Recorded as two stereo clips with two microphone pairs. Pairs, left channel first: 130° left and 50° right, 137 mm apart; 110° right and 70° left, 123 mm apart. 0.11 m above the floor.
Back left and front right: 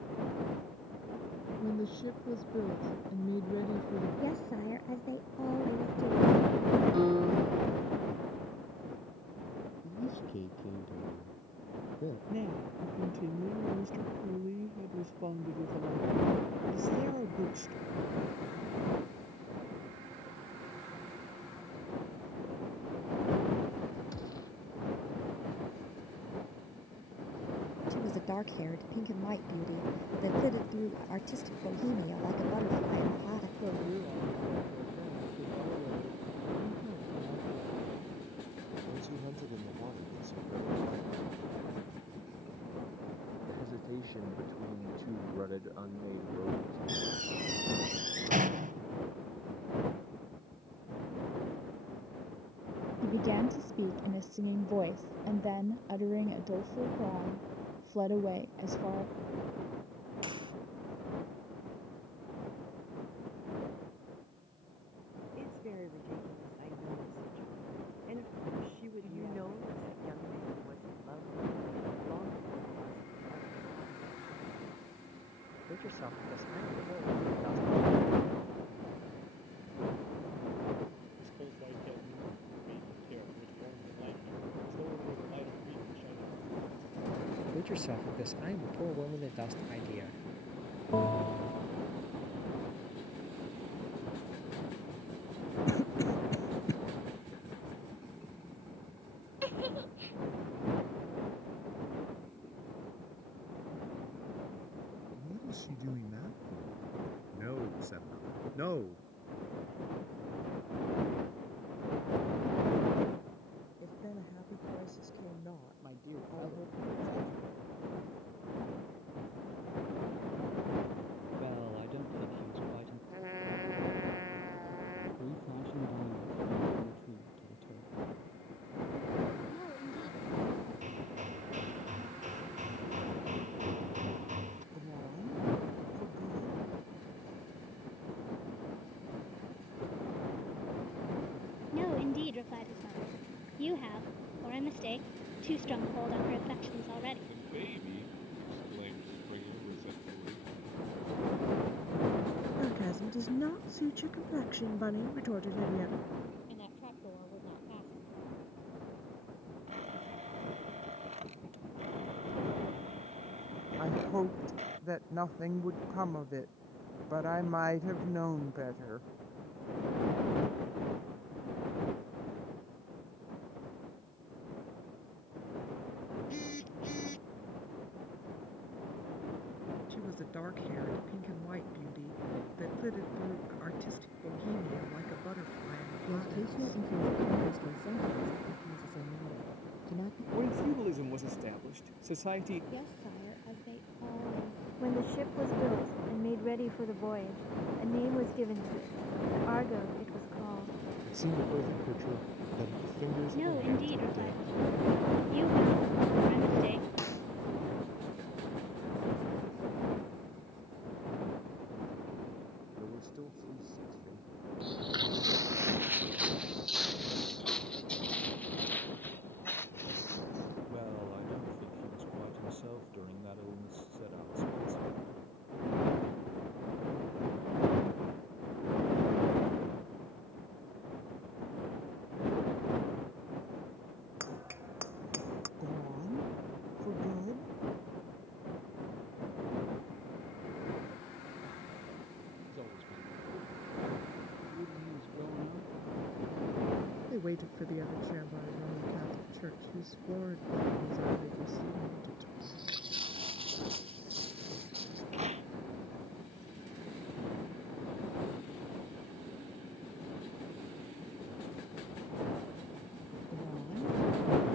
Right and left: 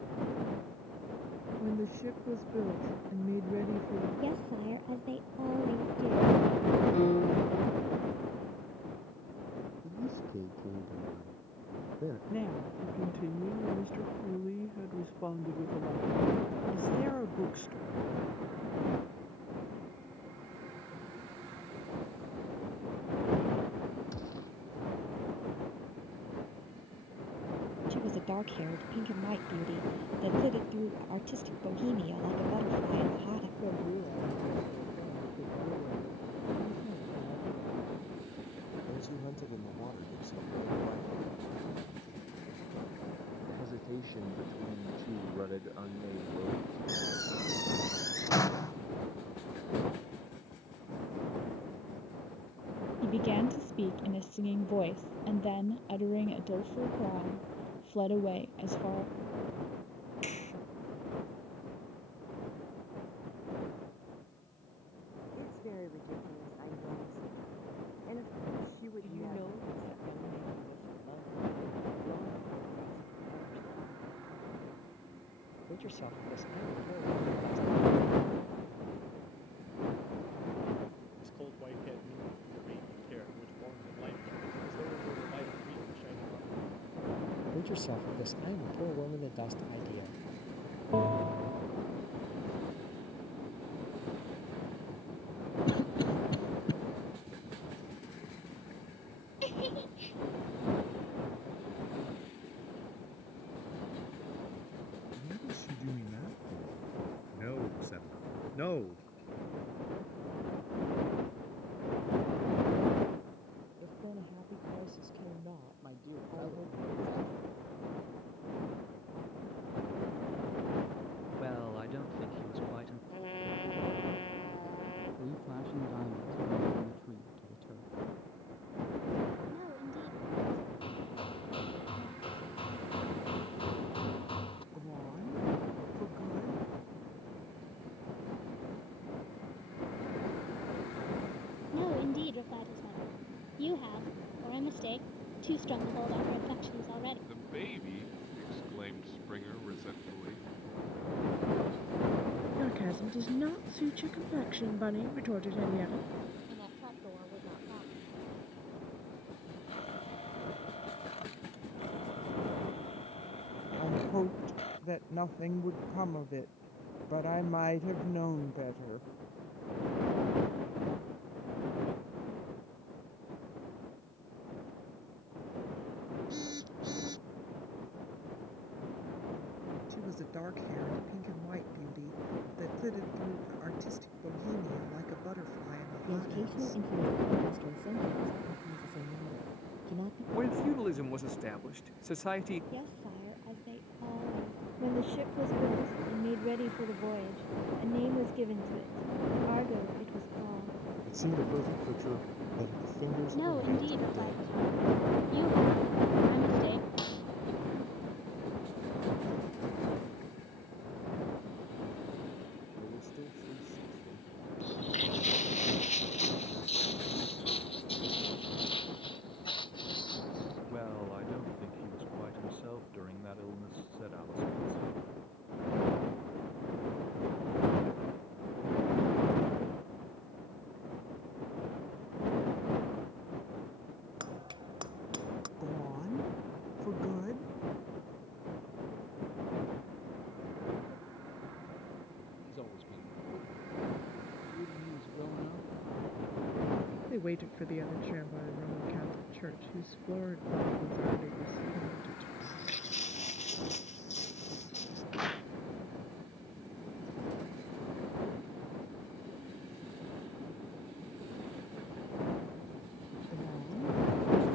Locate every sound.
1.6 s a woman speaking: 115° left
4.2 s a woman speaking: 75° left
6.9 s a piano: 100° right
9.8 s a man speaking: 135° left
12.3 s a woman speaking: 30° right
24.1 s a gunshot: 170° right
27.9 s a woman speaking: 70° left
33.6 s a woman speaking: 100° right
38.9 s a man speaking: 80° right
43.5 s a man speaking: 10° left
46.9 s a door slam: 50° right
53.0 s a woman speaking: 105° right
60.2 s a clap: 100° right
65.4 s a woman speaking: 45° right
69.0 s a woman speaking: 125° right
75.7 s a man speaking: 120° right
81.2 s a man speaking: 25° right
87.5 s a man speaking: 125° right
90.9 s a bell: 90° left
95.7 s a cough: 165° right
99.4 s a giggle: 125° right
105.1 s a man speaking: 75° right
107.3 s a man speaking: 70° right
113.8 s a woman speaking: 80° left
115.8 s a man speaking: 15° left
121.4 s a man speaking: 20° right
123.1 s a trumpet: 100° right
125.2 s a man speaking: 155° left
129.5 s a woman speaking: 80° left
130.8 s hammering: 70° right
134.7 s a woman speaking: 10° right
141.7 s a woman speaking: 150° right
147.3 s a man speaking: 25° right
152.6 s a woman speaking: 125° left
156.5 s a woman speaking: 115° left
159.7 s a blender: 80° right
163.8 s a woman speaking: 115° right
176.3 s a phone buzzing: 125° left
179.9 s a woman speaking: 65° left
186.1 s a woman speaking: 90° left
190.3 s a man speaking: 25° right
192.7 s a woman speaking: 95° left
194.8 s a woman speaking: 55° left
201.1 s a man speaking: 15° left
203.3 s a woman speaking: 60° right
207.0 s a snare drum: 160° right
212.8 s a man speaking: 100° right
214.6 s footsteps: 95° right; by 220.6 s 160° right
220.7 s a man speaking: 10° right
234.2 s a bicycle bell: 25° left
235.6 s a woman speaking: 20° right
242.4 s a man speaking: 80° right
247.1 s a woman speaking: 45° right
252.4 s footsteps: 100° right; by 255.0 s 90° right
255.1 s a clap: 15° right
263.3 s a woman speaking: 150° right